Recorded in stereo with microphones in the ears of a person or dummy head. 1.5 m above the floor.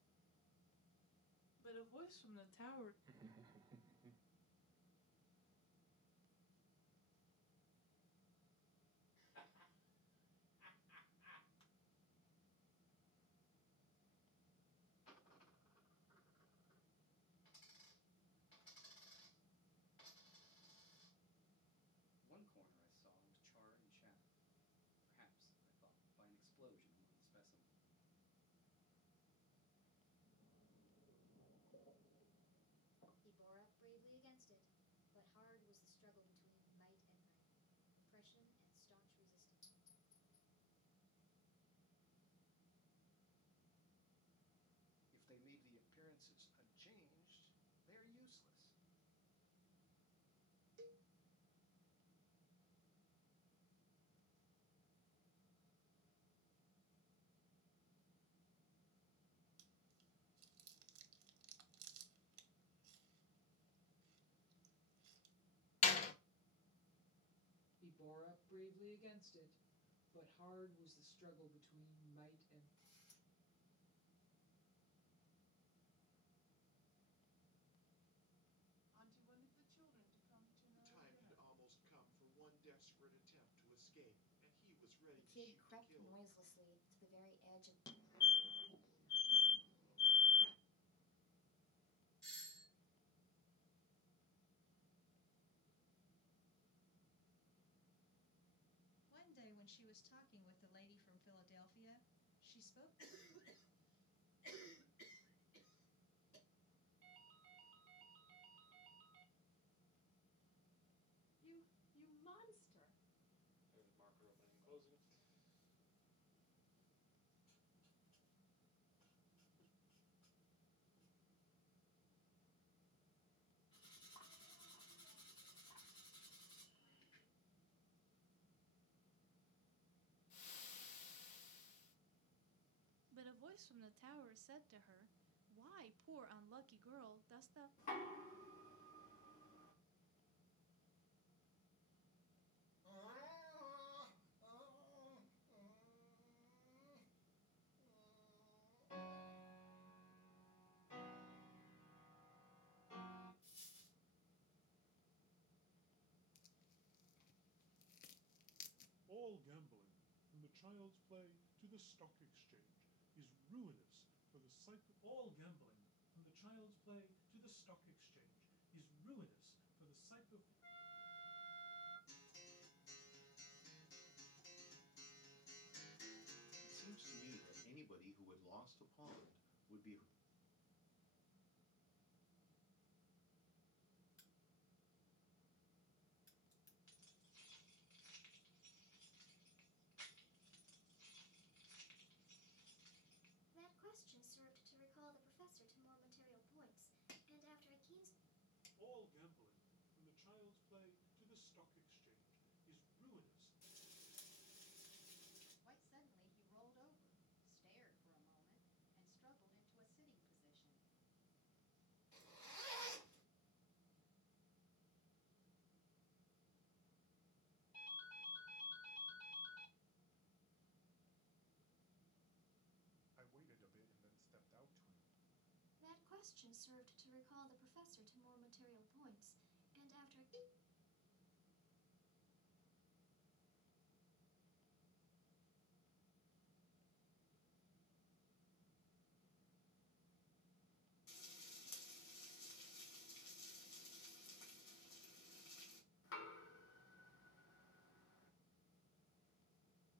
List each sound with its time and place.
1.6 s a woman speaking: 75° left (ahead or behind), 1.3 m; by 2.9 s 55° left (ahead or behind), 0.6 m
3.0 s laughter: 15° right (ahead or behind), 0.6 m
9.2 s laughter: 65° left (ahead or behind), 1.5 m
11.6 s crushing: 30° left (ahead or behind), 1.3 m
15.1 s a dropped coin: 35° left (ahead or behind), 2.5 m
17.4 s a dropped coin: 30° left (ahead or behind), 2.5 m
22.2 s a man speaking: 40° left (ahead or behind), 1.2 m
30.2 s a splash: 55° left (ahead or behind), 1.2 m
33.2 s a woman speaking: 70° left (ahead or behind), 1.6 m
39.6 s a clink: 45° left (ahead or behind), 1.6 m
45.1 s a man speaking: 20° left (ahead or behind), 0.8 m
50.8 s a cowbell: 55° right (ahead or behind), 0.7 m
59.6 s chewing: 80° right, 1.1 m
65.8 s a door slam: 40° left (ahead or behind), 0.5 m
67.8 s a woman speaking: 45° left (ahead or behind), 2.5 m
72.8 s a camera shutter: 30° left (ahead or behind), 3 m
78.9 s a woman speaking: 45° left (ahead or behind), 2.5 m
80.8 s a man speaking: 60° left (ahead or behind), 3 m
85.2 s a woman speaking: 50° left (ahead or behind), 1.2 m
87.9 s a fire alarm: 20° left (ahead or behind), 0.6 m
92.2 s a doorbell: 5° left (ahead or behind), 1.2 m
99.1 s a woman speaking: 55° left (ahead or behind), 1.1 m
103.0 s a cough: 60° left (ahead or behind), 2.5 m
107.0 s a ringtone: 65° right (ahead or behind), 1.4 m
111.4 s a woman speaking: 40° left (ahead or behind), 0.6 m
113.7 s writing: 45° left (ahead or behind), 3 m
123.7 s cutlery clinking: 25° left (ahead or behind), 1.2 m
130.3 s frying: 40° left (ahead or behind), 0.6 m
133.1 s a woman speaking: 65° right (ahead or behind), 0.5 m
137.8 s knocking: 45° left (ahead or behind), 1.5 m
142.8 s crying: 30° left (ahead or behind), 3.5 m
148.9 s a piano: 35° left (ahead or behind), 3 m
153.4 s a dropped coin: 30° left (ahead or behind), 1.9 m
156.3 s tearing paper: 45° left (ahead or behind), 0.5 m
159.1 s a man speaking: 25° right (ahead or behind), 0.5 m
165.0 s a man speaking: 75° left (ahead or behind), 1.6 m
170.6 s a flute: 20° left (ahead or behind), 2 m
172.1 s a guitar: 60° left (ahead or behind), 2.5 m
176.6 s a man speaking: 40° left (ahead or behind), 1.4 m
179.0 s a whoosh: 60° left (ahead or behind), 0.6 m
184.2 s a crack: 20° left (ahead or behind), 1.7 m
186.9 s keys jangling: 20° left (ahead or behind), 2 m
193.5 s a woman speaking: 60° left (ahead or behind), 3 m
197.1 s chopping: 60° left (ahead or behind), 1.6 m
198.8 s a man speaking: 30° left (ahead or behind), 3 m
203.6 s frying: 50° left (ahead or behind), 1.6 m
205.6 s a woman speaking: 60° left (ahead or behind), 3.5 m
212.1 s a zipper: 30° left (ahead or behind), 3 m
217.7 s a ringtone: 65° left (ahead or behind), 2 m
223.2 s a man speaking: 15° right (ahead or behind), 0.9 m
225.8 s a woman speaking: 85° right, 1.1 m
230.3 s a cowbell: 35° left (ahead or behind), 1.5 m
241.1 s frying: 65° left (ahead or behind), 2.5 m
246.0 s knocking: 65° left (ahead or behind), 1.0 m